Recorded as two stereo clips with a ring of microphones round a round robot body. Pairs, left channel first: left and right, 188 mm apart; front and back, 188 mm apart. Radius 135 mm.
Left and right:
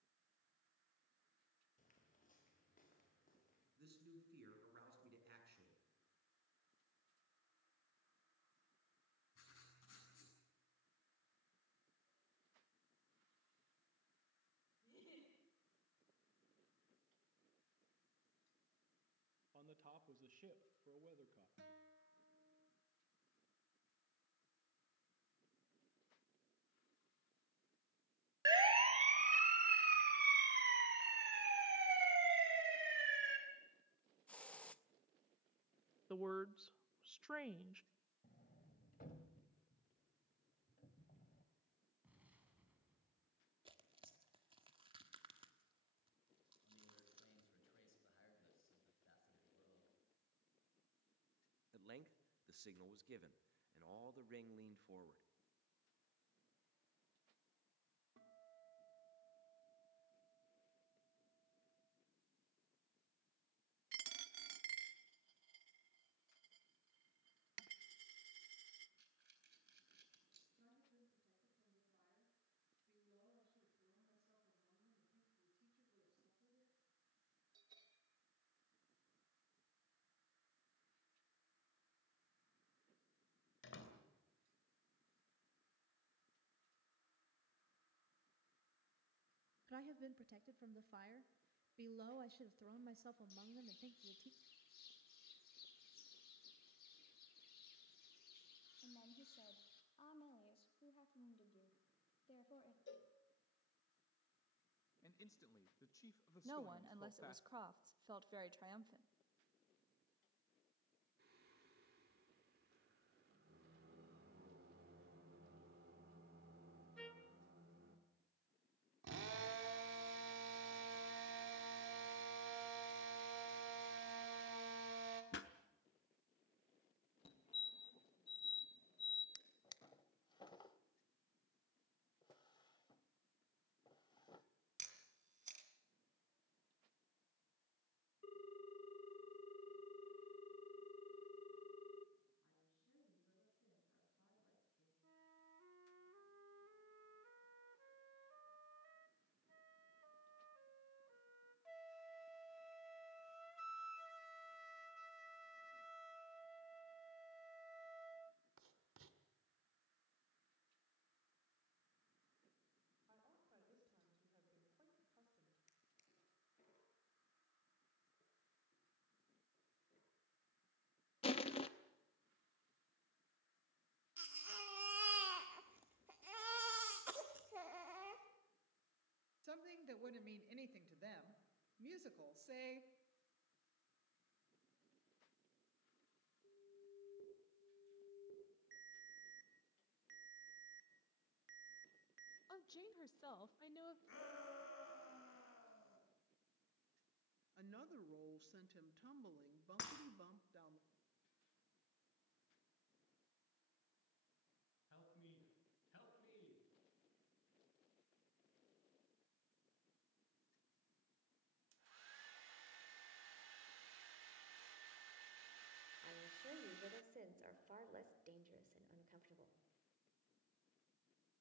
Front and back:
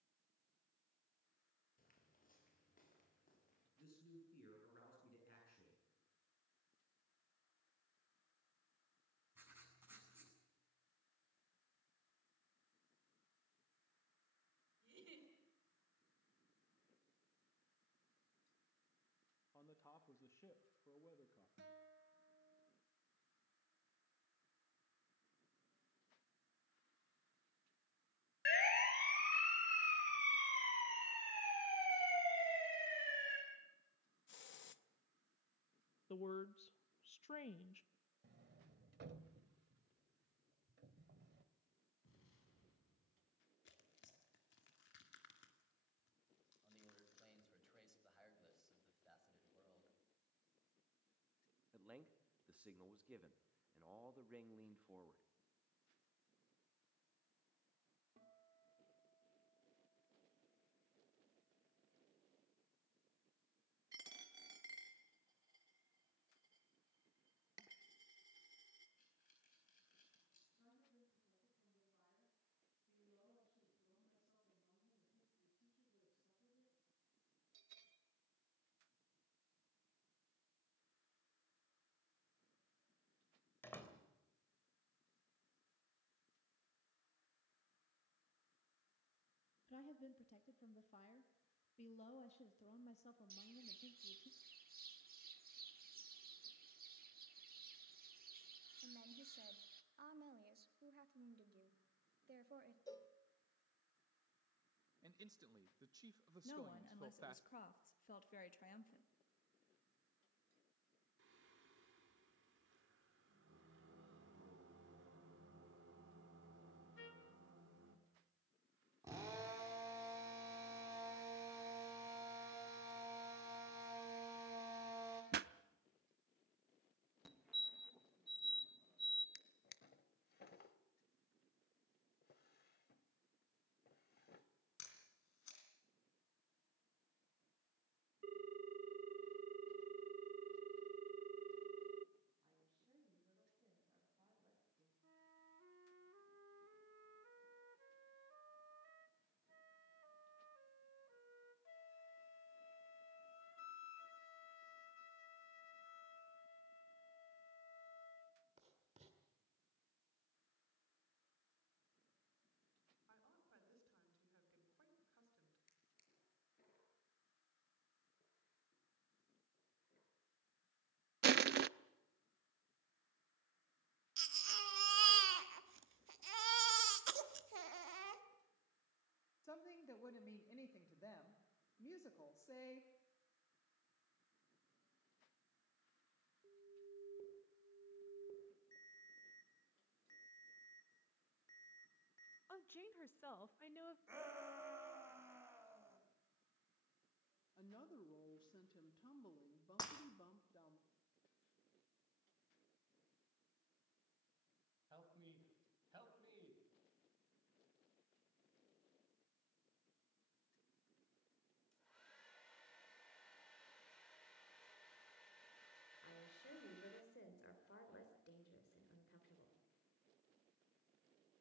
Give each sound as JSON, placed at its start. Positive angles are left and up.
{"t": 1.8, "sound": "footsteps", "azimuth_deg": 45, "distance_m": 5.0}
{"t": 3.8, "sound": "a man speaking", "azimuth_deg": -60, "distance_m": 7.0}
{"t": 9.3, "sound": "writing", "azimuth_deg": 100, "distance_m": 8.5}
{"t": 14.8, "sound": "a giggle", "azimuth_deg": 165, "distance_m": 5.0}
{"t": 19.5, "sound": "a man speaking", "azimuth_deg": -70, "distance_m": 1.3}
{"t": 21.6, "sound": "a guitar", "azimuth_deg": -135, "distance_m": 1.0}
{"t": 28.4, "sound": "a siren", "azimuth_deg": -25, "distance_m": 2.0}
{"t": 34.3, "sound": "a hiss", "azimuth_deg": 5, "distance_m": 0.8}
{"t": 36.1, "sound": "a woman speaking", "azimuth_deg": -5, "distance_m": 0.5}
{"t": 38.2, "sound": "a sliding door", "azimuth_deg": 150, "distance_m": 1.2}
{"t": 42.0, "sound": "an explosion", "azimuth_deg": -10, "distance_m": 4.5}
{"t": 43.6, "sound": "tearing paper", "azimuth_deg": -30, "distance_m": 2.0}
{"t": 46.6, "sound": "a man speaking", "azimuth_deg": 90, "distance_m": 6.0}
{"t": 51.7, "sound": "a man speaking", "azimuth_deg": -95, "distance_m": 0.8}
{"t": 58.2, "sound": "a guitar", "azimuth_deg": -120, "distance_m": 1.9}
{"t": 63.9, "sound": "a dropped coin", "azimuth_deg": -105, "distance_m": 0.8}
{"t": 69.0, "sound": "breathing", "azimuth_deg": -60, "distance_m": 4.0}
{"t": 70.5, "sound": "a woman speaking", "azimuth_deg": -50, "distance_m": 8.5}
{"t": 77.5, "sound": "a bell", "azimuth_deg": -165, "distance_m": 1.3}
{"t": 83.6, "sound": "a door slam", "azimuth_deg": 80, "distance_m": 3.0}
{"t": 89.7, "sound": "a woman speaking", "azimuth_deg": -60, "distance_m": 1.0}
{"t": 93.3, "sound": "a bird", "azimuth_deg": 140, "distance_m": 1.8}
{"t": 98.8, "sound": "a woman speaking", "azimuth_deg": 155, "distance_m": 1.7}
{"t": 102.9, "sound": "a cowbell", "azimuth_deg": 70, "distance_m": 2.0}
{"t": 105.0, "sound": "a man speaking", "azimuth_deg": 140, "distance_m": 0.7}
{"t": 106.4, "sound": "a woman speaking", "azimuth_deg": -30, "distance_m": 1.1}
{"t": 111.2, "sound": "singing", "azimuth_deg": -140, "distance_m": 1.8}
{"t": 117.0, "sound": "a trumpet", "azimuth_deg": 5, "distance_m": 3.0}
{"t": 119.0, "sound": "a drill", "azimuth_deg": -100, "distance_m": 2.5}
{"t": 125.3, "sound": "a pop", "azimuth_deg": 145, "distance_m": 0.6}
{"t": 127.2, "sound": "a fire alarm", "azimuth_deg": 90, "distance_m": 2.0}
{"t": 129.3, "sound": "a drawer", "azimuth_deg": 25, "distance_m": 0.9}
{"t": 134.8, "sound": "a camera shutter", "azimuth_deg": -40, "distance_m": 3.0}
{"t": 138.2, "sound": "a ringtone", "azimuth_deg": 140, "distance_m": 0.6}
{"t": 142.4, "sound": "a woman speaking", "azimuth_deg": 120, "distance_m": 7.5}
{"t": 145.0, "sound": "a flute", "azimuth_deg": -135, "distance_m": 0.8}
{"t": 151.7, "sound": "a flute", "azimuth_deg": 0, "distance_m": 1.2}
{"t": 158.6, "sound": "writing", "azimuth_deg": -115, "distance_m": 1.7}
{"t": 163.1, "sound": "a woman speaking", "azimuth_deg": -165, "distance_m": 4.5}
{"t": 165.7, "sound": "a drawer", "azimuth_deg": 40, "distance_m": 5.0}
{"t": 171.2, "sound": "crushing", "azimuth_deg": 150, "distance_m": 0.5}
{"t": 174.2, "sound": "a baby crying", "azimuth_deg": -175, "distance_m": 1.3}
{"t": 179.4, "sound": "a woman speaking", "azimuth_deg": -75, "distance_m": 1.8}
{"t": 186.4, "sound": "an alarm", "azimuth_deg": 130, "distance_m": 4.0}
{"t": 188.7, "sound": "a ringtone", "azimuth_deg": -75, "distance_m": 1.6}
{"t": 192.5, "sound": "a woman speaking", "azimuth_deg": 60, "distance_m": 0.7}
{"t": 194.1, "sound": "a shout", "azimuth_deg": 100, "distance_m": 6.0}
{"t": 197.6, "sound": "a woman speaking", "azimuth_deg": -70, "distance_m": 1.2}
{"t": 199.8, "sound": "breaking glass", "azimuth_deg": 70, "distance_m": 3.5}
{"t": 204.9, "sound": "a man speaking", "azimuth_deg": 115, "distance_m": 6.0}
{"t": 211.7, "sound": "a hair dryer", "azimuth_deg": -90, "distance_m": 0.9}
{"t": 216.0, "sound": "a woman speaking", "azimuth_deg": -45, "distance_m": 3.0}